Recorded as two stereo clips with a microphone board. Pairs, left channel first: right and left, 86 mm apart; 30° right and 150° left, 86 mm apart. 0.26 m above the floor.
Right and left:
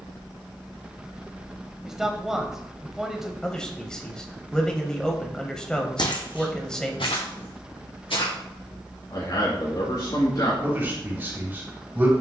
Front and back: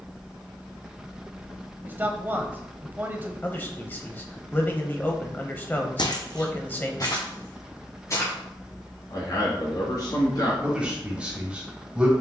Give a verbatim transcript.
He stopped once and pointed to other species living in the open under stones that work in the same way. I had, however, some doubt. Other species live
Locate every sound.
1.8 s a man speaking: 165° left, 1.0 m
3.4 s a man speaking: 25° right, 1.0 m
6.0 s footsteps: 60° right, 0.9 m; by 8.3 s 85° right, 3.5 m
9.1 s a man speaking: 65° right, 3 m
10.6 s a man speaking: 95° left, 1.6 m